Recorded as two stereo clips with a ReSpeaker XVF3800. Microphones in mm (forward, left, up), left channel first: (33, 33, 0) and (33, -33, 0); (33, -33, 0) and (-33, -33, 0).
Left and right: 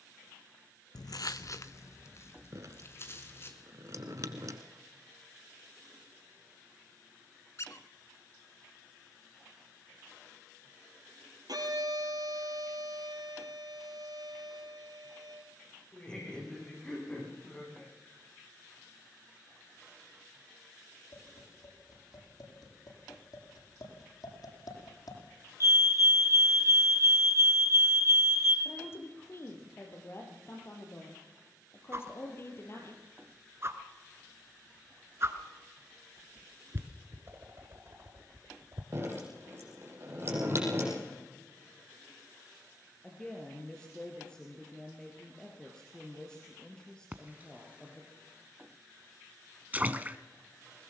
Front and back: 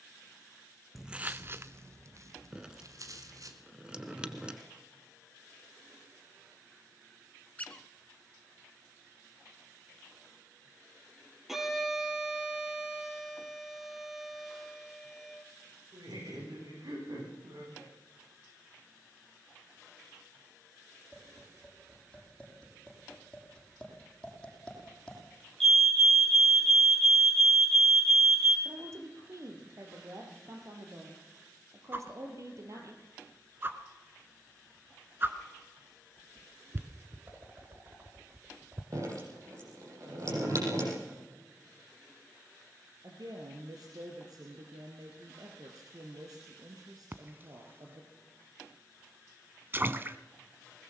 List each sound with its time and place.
0.9 s footsteps: 90° left, 0.5 m; by 3.5 s 145° left, 3.5 m
2.5 s dripping: 105° right, 1.3 m
7.6 s a squeak: 65° left, 1.7 m
11.5 s a violin: 95° right, 3 m
15.9 s laughter: 170° left, 10 m
21.1 s tapping: 80° left, 9 m
25.6 s a fire alarm: 85° right, 2.5 m
28.6 s a woman speaking: 140° left, 4.5 m
31.9 s a whoosh: 130° right, 1.6 m
38.9 s dripping: 140° right, 7 m
43.0 s a woman speaking: 170° left, 3.5 m
47.1 s a splash: 140° right, 0.9 m